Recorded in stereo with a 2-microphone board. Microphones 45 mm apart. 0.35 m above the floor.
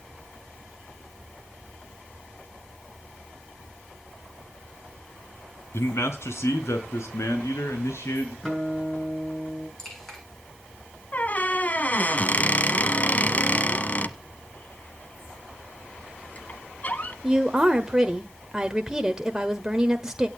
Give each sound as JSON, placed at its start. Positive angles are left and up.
{"t": 5.7, "sound": "a man speaking", "side_deg": 65, "distance_m": 3.0}
{"t": 8.4, "sound": "a guitar", "side_deg": 5, "distance_m": 6.0}
{"t": 9.8, "sound": "dripping", "side_deg": 10, "distance_m": 7.5}
{"t": 11.1, "sound": "a squeak", "side_deg": 35, "distance_m": 1.1}
{"t": 17.2, "sound": "a woman speaking", "side_deg": -10, "distance_m": 1.3}